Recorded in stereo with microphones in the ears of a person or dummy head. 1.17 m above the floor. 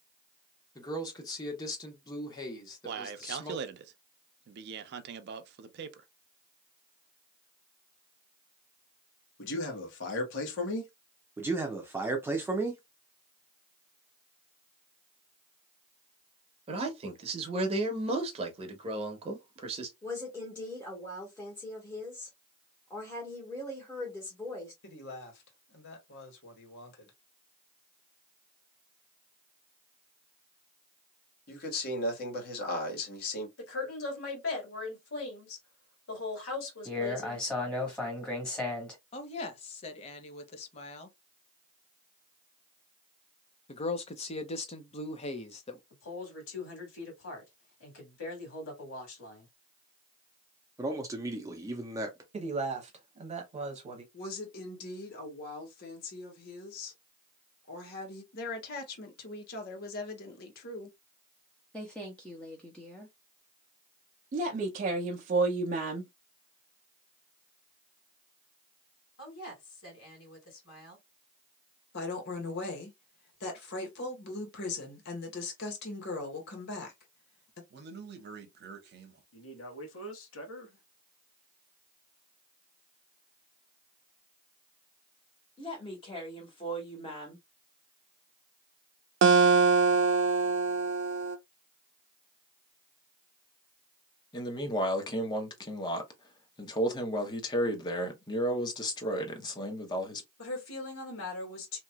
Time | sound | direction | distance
0.8 | a man speaking | 20° left (ahead or behind) | 1.1 m
2.9 | a man speaking | 60° right (ahead or behind) | 0.7 m
9.4 | a man speaking | 70° left (ahead or behind) | 1.3 m
11.4 | a man speaking | 10° right (ahead or behind) | 0.6 m
16.7 | a man speaking | 30° right (ahead or behind) | 1.0 m
20.0 | a woman speaking | 10° left (ahead or behind) | 1.3 m
24.8 | a man speaking | 65° left (ahead or behind) | 1.6 m
31.5 | a man speaking | 55° left (ahead or behind) | 1.6 m
33.6 | a woman speaking | 80° left | 1.9 m
36.9 | a man speaking | 5° left (ahead or behind) | 1.5 m
39.1 | a woman speaking | 40° left (ahead or behind) | 0.8 m
43.7 | a man speaking | 35° left (ahead or behind) | 0.6 m
45.9 | a man speaking | 70° left (ahead or behind) | 2.0 m
50.8 | a man speaking | 15° right (ahead or behind) | 0.6 m
52.3 | a man speaking | 35° right (ahead or behind) | 0.8 m
54.1 | a woman speaking | 55° left (ahead or behind) | 1.5 m
58.3 | a woman speaking | 55° left (ahead or behind) | 1.1 m
61.7 | a woman speaking | 5° left (ahead or behind) | 0.6 m
64.3 | a woman speaking | 40° right (ahead or behind) | 0.7 m
69.2 | a woman speaking | 75° left (ahead or behind) | 2 m
71.9 | a woman speaking | 65° left (ahead or behind) | 1.7 m
77.7 | a man speaking | 50° right (ahead or behind) | 0.9 m
79.3 | a man speaking | 85° left | 1.4 m
85.6 | a woman speaking | 25° left (ahead or behind) | 1.4 m
89.2 | a guitar | 55° right (ahead or behind) | 0.5 m
94.3 | a man speaking | 25° left (ahead or behind) | 0.9 m
100.4 | a woman speaking | 70° left (ahead or behind) | 1.7 m